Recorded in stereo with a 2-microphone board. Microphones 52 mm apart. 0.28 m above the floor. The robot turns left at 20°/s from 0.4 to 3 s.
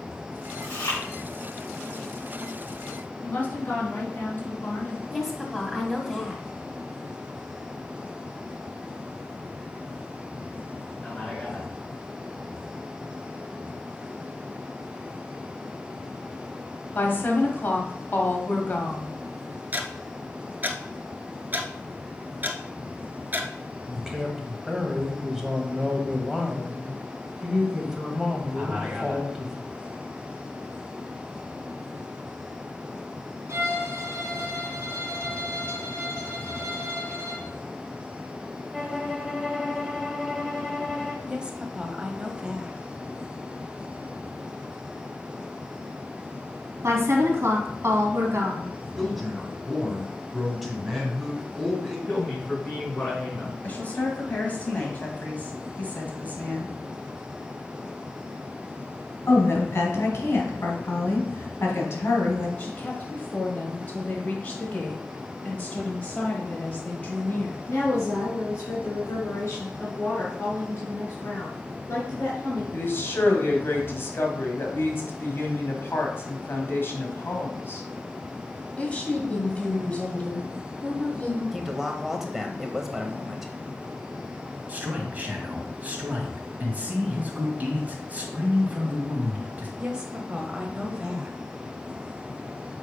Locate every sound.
0.6 s chewing: 90° left, 4 m; by 1.0 s 80° left, 4 m
3.2 s a woman speaking: 30° left (ahead or behind), 2.5 m
5.1 s a woman speaking: 5° right (ahead or behind), 1.7 m
11.0 s a man speaking: 15° left (ahead or behind), 3 m
16.9 s a woman speaking: 40° left (ahead or behind), 1.4 m
19.7 s ticking: 35° right (ahead or behind), 0.9 m
23.9 s a man speaking: 10° right (ahead or behind), 1.4 m
28.6 s a man speaking: 20° right (ahead or behind), 2 m
33.5 s a violin: 60° right (ahead or behind), 2 m
38.7 s a violin: 5° right (ahead or behind), 1.0 m
41.3 s a woman speaking: 15° right (ahead or behind), 1.1 m
46.8 s a woman speaking: 60° right (ahead or behind), 1.8 m
49.0 s a man speaking: centre (ahead or behind), 2.5 m
52.1 s a man speaking: 25° left (ahead or behind), 3 m
53.6 s a woman speaking: 30° left (ahead or behind), 1.4 m
59.3 s a woman speaking: 50° left (ahead or behind), 2.5 m
62.6 s a woman speaking: 30° left (ahead or behind), 1.1 m
67.7 s a woman speaking: 45° left (ahead or behind), 2.5 m
72.7 s a woman speaking: 45° left (ahead or behind), 1.6 m
78.8 s a woman speaking: 25° left (ahead or behind), 1.7 m
81.5 s a woman speaking: 5° right (ahead or behind), 1.0 m
84.7 s a man speaking: 30° right (ahead or behind), 1.8 m
89.8 s a woman speaking: 20° right (ahead or behind), 0.9 m